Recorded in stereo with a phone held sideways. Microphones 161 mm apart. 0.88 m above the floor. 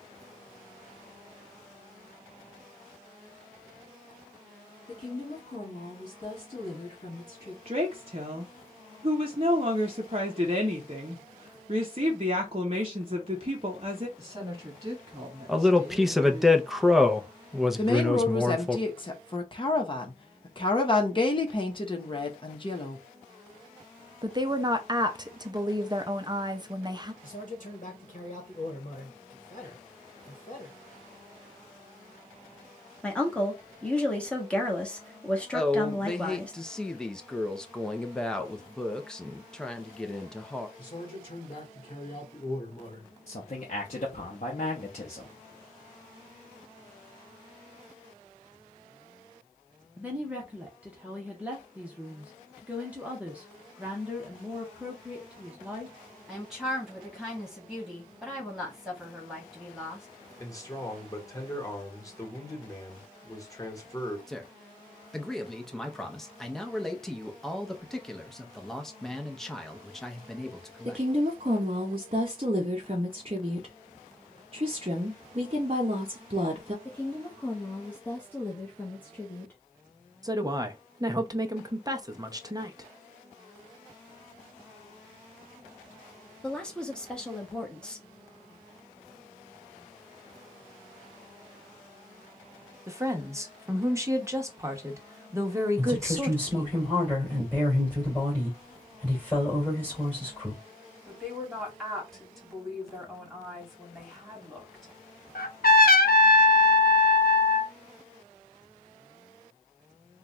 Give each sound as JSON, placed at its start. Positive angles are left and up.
{"t": 4.9, "sound": "a woman speaking", "side_deg": 40, "distance_m": 2.0}
{"t": 7.7, "sound": "a woman speaking", "side_deg": -40, "distance_m": 0.7}
{"t": 14.2, "sound": "a woman speaking", "side_deg": -25, "distance_m": 1.3}
{"t": 15.5, "sound": "a man speaking", "side_deg": 0, "distance_m": 0.5}
{"t": 17.8, "sound": "a woman speaking", "side_deg": 35, "distance_m": 0.9}
{"t": 24.2, "sound": "a woman speaking", "side_deg": -30, "distance_m": 0.6}
{"t": 27.2, "sound": "a man speaking", "side_deg": 50, "distance_m": 1.2}
{"t": 33.0, "sound": "a woman speaking", "side_deg": 5, "distance_m": 1.2}
{"t": 35.5, "sound": "a woman speaking", "side_deg": 5, "distance_m": 0.6}
{"t": 40.8, "sound": "a man speaking", "side_deg": 35, "distance_m": 1.8}
{"t": 43.3, "sound": "a man speaking", "side_deg": 50, "distance_m": 0.8}
{"t": 50.0, "sound": "a woman speaking", "side_deg": -10, "distance_m": 1.0}
{"t": 56.3, "sound": "a woman speaking", "side_deg": -5, "distance_m": 2.0}
{"t": 60.4, "sound": "a man speaking", "side_deg": 20, "distance_m": 1.2}
{"t": 64.3, "sound": "a man speaking", "side_deg": 5, "distance_m": 0.7}
{"t": 70.8, "sound": "a woman speaking", "side_deg": -40, "distance_m": 0.7}
{"t": 76.8, "sound": "a woman speaking", "side_deg": 10, "distance_m": 0.8}
{"t": 80.2, "sound": "a woman speaking", "side_deg": -25, "distance_m": 0.6}
{"t": 86.4, "sound": "a woman speaking", "side_deg": 5, "distance_m": 1.0}
{"t": 92.9, "sound": "a woman speaking", "side_deg": -20, "distance_m": 0.8}
{"t": 95.8, "sound": "a woman speaking", "side_deg": 10, "distance_m": 2.5}
{"t": 101.0, "sound": "a woman speaking", "side_deg": 0, "distance_m": 2.5}
{"t": 105.3, "sound": "a trumpet", "side_deg": 80, "distance_m": 0.5}